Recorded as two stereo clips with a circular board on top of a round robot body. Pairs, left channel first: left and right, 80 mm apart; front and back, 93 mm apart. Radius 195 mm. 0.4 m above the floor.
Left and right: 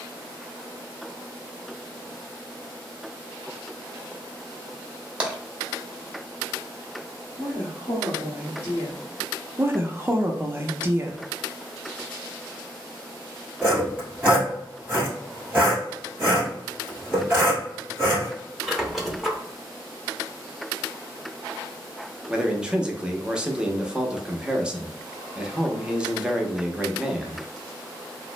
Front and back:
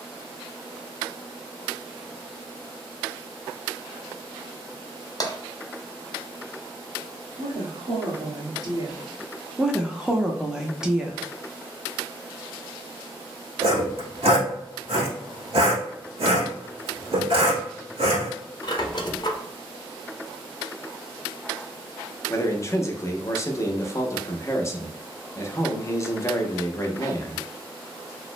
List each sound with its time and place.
5.2 s tapping: 20° right, 1.0 m
7.4 s a woman speaking: 160° right, 1.5 m
9.6 s a woman speaking: 105° right, 0.8 m
13.6 s sawing: 165° right, 1.5 m
18.6 s a squeak: 5° right, 1.1 m
22.3 s a man speaking: 20° right, 0.9 m